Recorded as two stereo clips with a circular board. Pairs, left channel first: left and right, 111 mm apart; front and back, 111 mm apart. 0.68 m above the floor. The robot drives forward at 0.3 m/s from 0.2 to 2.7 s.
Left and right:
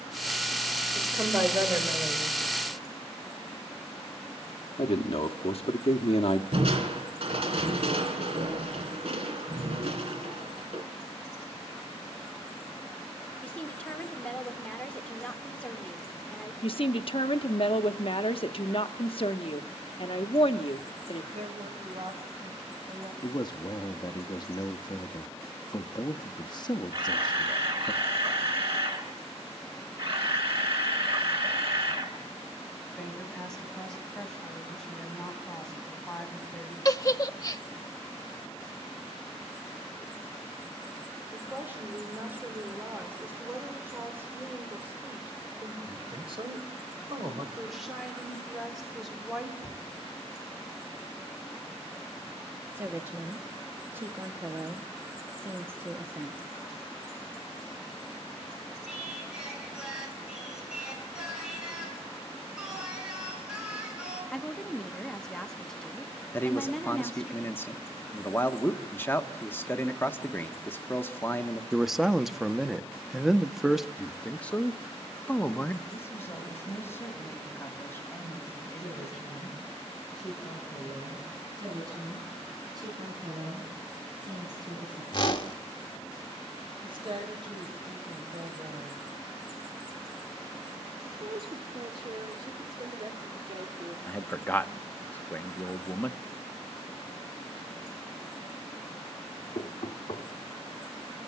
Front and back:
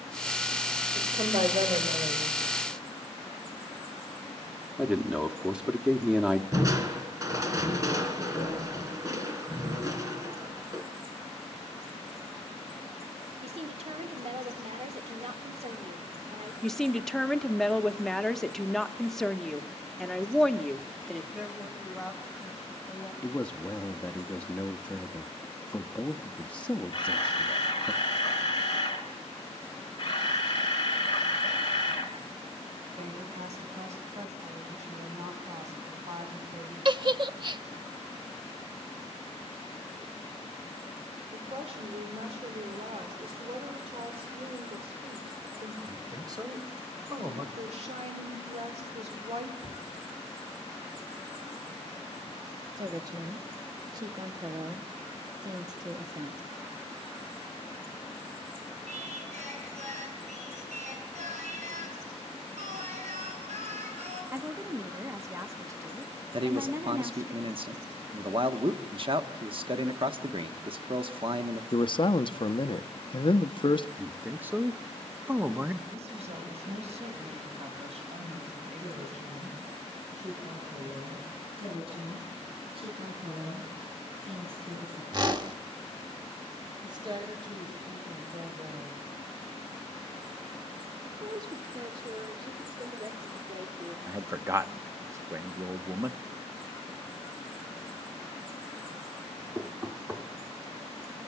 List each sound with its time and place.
0.9 s a woman speaking: 150° right, 3 m; by 2.4 s 155° right, 3.5 m
4.8 s a man speaking: 100° left, 0.9 m
6.5 s crushing: 120° right, 2.5 m
13.4 s a woman speaking: 165° left, 2.0 m
16.6 s a woman speaking: 85° left, 0.9 m
21.3 s a woman speaking: 95° right, 3.5 m
23.2 s a man speaking: 70° left, 0.7 m
26.9 s a camera shutter: 50° right, 4.5 m
32.9 s a woman speaking: 175° left, 5 m
36.9 s a giggle: 140° left, 0.6 m
41.3 s a woman speaking: 160° right, 3 m
45.9 s a man speaking: 125° right, 4 m
47.5 s a woman speaking: 175° right, 2 m
49.6 s a cupboard door: 140° left, 5.5 m
52.8 s a woman speaking: 145° right, 1.0 m
58.9 s singing: 170° right, 6.5 m
64.3 s a woman speaking: 170° left, 1.1 m
66.3 s a man speaking: 160° left, 1.0 m
71.7 s a man speaking: 5° right, 0.7 m
74.0 s a man speaking: 145° left, 0.8 m
75.9 s a woman speaking: 160° left, 4 m
78.8 s a woman speaking: straight behind, 8 m
81.6 s a woman speaking: 145° right, 5.5 m
85.1 s a whoosh: 135° left, 1.5 m
86.8 s a woman speaking: 130° right, 4 m
91.0 s a woman speaking: 135° right, 1.5 m
94.1 s a man speaking: 150° left, 0.6 m
99.5 s knocking: 110° left, 1.3 m